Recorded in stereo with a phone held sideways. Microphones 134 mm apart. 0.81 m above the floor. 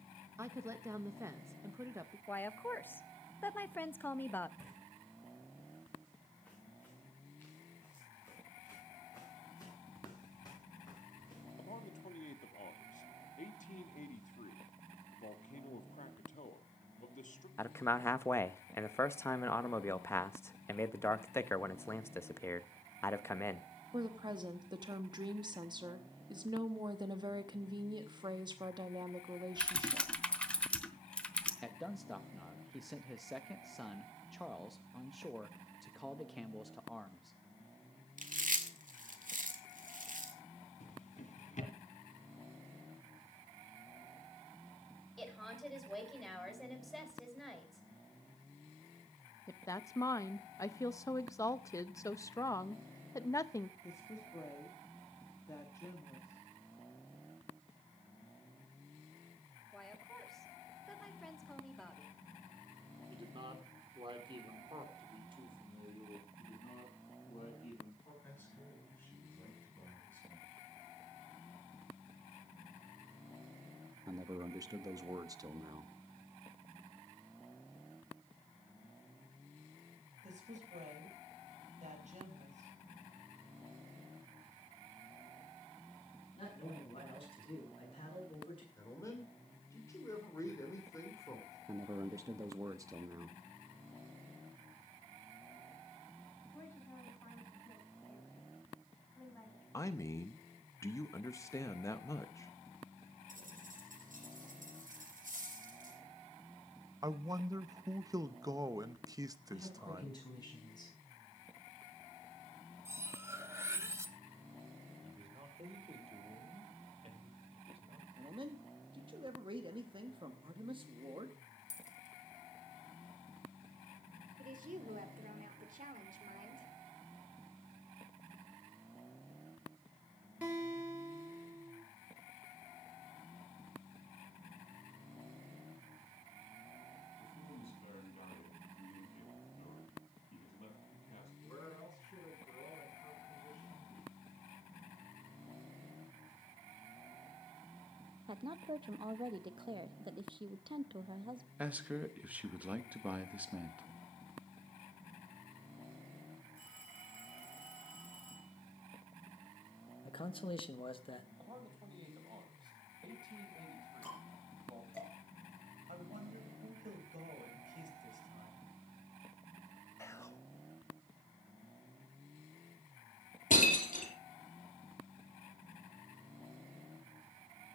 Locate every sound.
0.4 s a woman speaking: 20° right (ahead or behind), 0.9 m
2.3 s a woman speaking: 15° left (ahead or behind), 0.5 m
4.6 s footsteps: 5° right (ahead or behind), 4.5 m; by 11.5 s 35° left (ahead or behind), 7 m
11.6 s a man speaking: 70° left (ahead or behind), 1.1 m
17.6 s a man speaking: 20° left (ahead or behind), 0.6 m
23.9 s a woman speaking: 35° right (ahead or behind), 0.9 m
29.6 s typing on a keyboard: 10° left (ahead or behind), 1.0 m
31.6 s a man speaking: centre (ahead or behind), 0.6 m
38.2 s chewing: 80° right, 1.5 m
40.8 s a drawer: 65° left (ahead or behind), 1.9 m
45.2 s a woman speaking: centre (ahead or behind), 3 m
49.5 s a woman speaking: 25° left (ahead or behind), 0.6 m
53.8 s a woman speaking: 25° left (ahead or behind), 1.4 m
59.7 s a woman speaking: 5° left (ahead or behind), 2 m
63.1 s a man speaking: 40° right (ahead or behind), 2.5 m
66.4 s a man speaking: 45° left (ahead or behind), 7.5 m
68.2 s a man speaking: 15° left (ahead or behind), 10 m
74.1 s a man speaking: 25° right (ahead or behind), 0.8 m
80.2 s a woman speaking: 65° right (ahead or behind), 4.5 m
86.4 s a man speaking: 45° left (ahead or behind), 8 m
88.8 s a man speaking: 25° left (ahead or behind), 3 m
91.7 s a man speaking: 25° right (ahead or behind), 0.6 m
96.5 s a woman speaking: 15° left (ahead or behind), 7 m
99.7 s a man speaking: 25° left (ahead or behind), 0.7 m
103.3 s a dropped coin: 80° right, 7 m
107.0 s a man speaking: 25° right (ahead or behind), 0.7 m
109.5 s a woman speaking: 30° left (ahead or behind), 5 m
112.8 s cutlery clinking: 20° right (ahead or behind), 0.9 m
115.0 s a man speaking: 50° right (ahead or behind), 3 m
118.2 s a man speaking: 40° right (ahead or behind), 1.3 m
121.7 s a dropped coin: 65° left (ahead or behind), 2 m
124.4 s a woman speaking: 80° right, 1.9 m
130.4 s a guitar: 10° right (ahead or behind), 3 m
137.2 s a man speaking: 50° left (ahead or behind), 5 m
141.4 s a man speaking: 25° left (ahead or behind), 9.5 m
148.3 s a woman speaking: 35° right (ahead or behind), 0.6 m
151.6 s a man speaking: 10° right (ahead or behind), 1.0 m
156.6 s a phone ringing: 50° left (ahead or behind), 8.5 m
160.1 s a man speaking: 40° left (ahead or behind), 1.1 m
161.4 s a man speaking: 35° right (ahead or behind), 4 m
164.0 s ticking: 10° left (ahead or behind), 5 m
165.9 s a man speaking: 85° right, 4 m
170.0 s whispering: 20° left (ahead or behind), 0.5 m
173.5 s breaking glass: 75° left (ahead or behind), 3 m